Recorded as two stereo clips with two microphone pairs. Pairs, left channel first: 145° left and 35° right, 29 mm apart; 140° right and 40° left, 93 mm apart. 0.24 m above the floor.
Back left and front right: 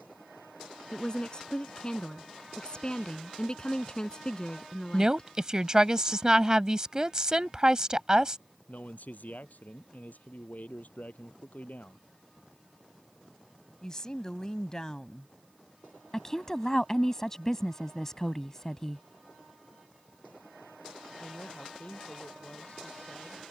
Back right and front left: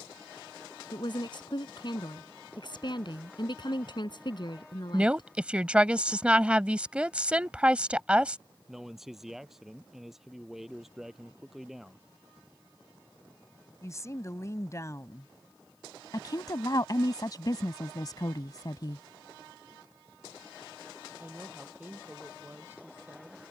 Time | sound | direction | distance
0.9 | a woman speaking | 165° right | ?
4.9 | a woman speaking | 20° right | ?
8.7 | a man speaking | 125° left | ?
13.8 | a woman speaking | 170° right | ?
16.1 | a woman speaking | 155° right | ?
21.2 | a woman speaking | 110° left | ?